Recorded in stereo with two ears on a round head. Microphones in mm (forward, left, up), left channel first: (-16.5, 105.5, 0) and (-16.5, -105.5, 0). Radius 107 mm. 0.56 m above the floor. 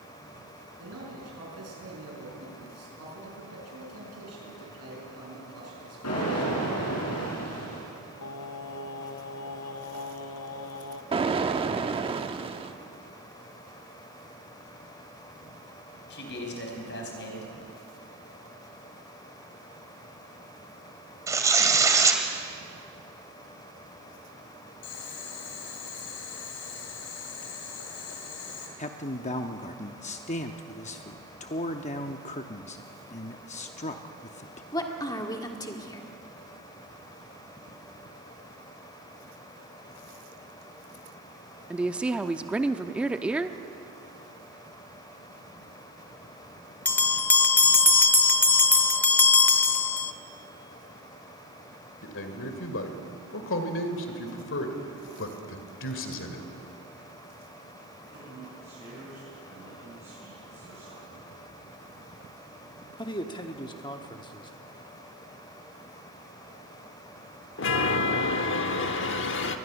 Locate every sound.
0.8 s a man speaking: 70° right (ahead or behind), 6.5 m
6.0 s an explosion: 80° left, 7.5 m
8.2 s singing: 75° left (ahead or behind), 1.1 m
11.1 s an explosion: 25° right (ahead or behind), 1.0 m
16.1 s a man speaking: 50° left (ahead or behind), 4 m
21.3 s tearing paper: 15° right (ahead or behind), 2.0 m
24.8 s boiling: 65° left (ahead or behind), 3 m
28.8 s a man speaking: 30° left (ahead or behind), 0.7 m
34.7 s a woman speaking: 15° left (ahead or behind), 1.6 m
41.7 s a woman speaking: 5° right (ahead or behind), 0.6 m
46.9 s a bell: 10° left (ahead or behind), 0.6 m
52.0 s a man speaking: 60° left (ahead or behind), 2 m
58.0 s a man speaking: 30° right (ahead or behind), 5 m
63.0 s a man speaking: 20° left (ahead or behind), 1.1 m
67.6 s a chime: 55° left (ahead or behind), 1.0 m